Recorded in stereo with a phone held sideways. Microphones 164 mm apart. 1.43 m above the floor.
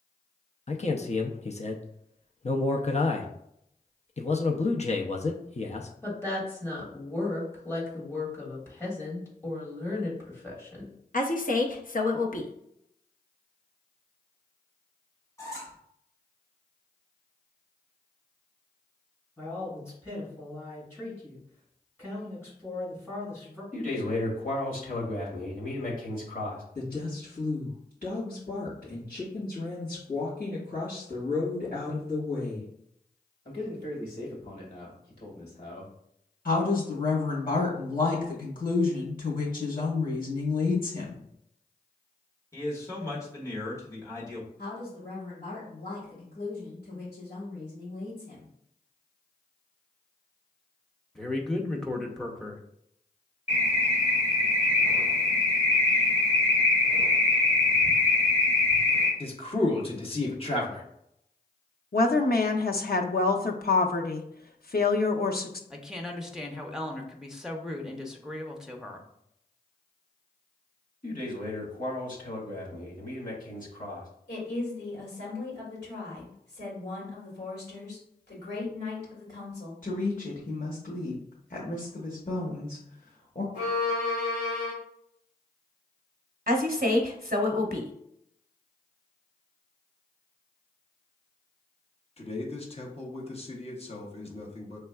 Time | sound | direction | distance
0.7 | a man speaking | 45° left (ahead or behind) | 0.5 m
6.0 | a woman speaking | 15° left (ahead or behind) | 1.7 m
11.1 | a woman speaking | 55° left (ahead or behind) | 0.7 m
15.4 | a squeak | 20° left (ahead or behind) | 1.0 m
19.4 | a man speaking | 15° left (ahead or behind) | 2.5 m
23.7 | a man speaking | 60° left (ahead or behind) | 1.6 m
26.8 | a woman speaking | 70° left (ahead or behind) | 2.5 m
33.5 | a man speaking | 70° left (ahead or behind) | 1.9 m
36.5 | a woman speaking | 60° left (ahead or behind) | 1.5 m
42.5 | a man speaking | 20° left (ahead or behind) | 1.3 m
44.6 | a woman speaking | 85° left | 1.8 m
51.1 | a man speaking | 5° left (ahead or behind) | 0.7 m
53.5 | an alarm | 45° left (ahead or behind) | 2.5 m
59.2 | a man speaking | 35° left (ahead or behind) | 1.0 m
61.9 | a woman speaking | 65° left (ahead or behind) | 0.6 m
65.7 | a woman speaking | 5° right (ahead or behind) | 0.7 m
71.0 | a man speaking | 55° left (ahead or behind) | 1.5 m
74.3 | a woman speaking | 85° left | 2.5 m
79.8 | a woman speaking | 55° left (ahead or behind) | 1.0 m
83.5 | a violin | 50° left (ahead or behind) | 2 m
86.5 | a woman speaking | 65° right (ahead or behind) | 0.7 m
92.2 | a man speaking | 40° left (ahead or behind) | 1.0 m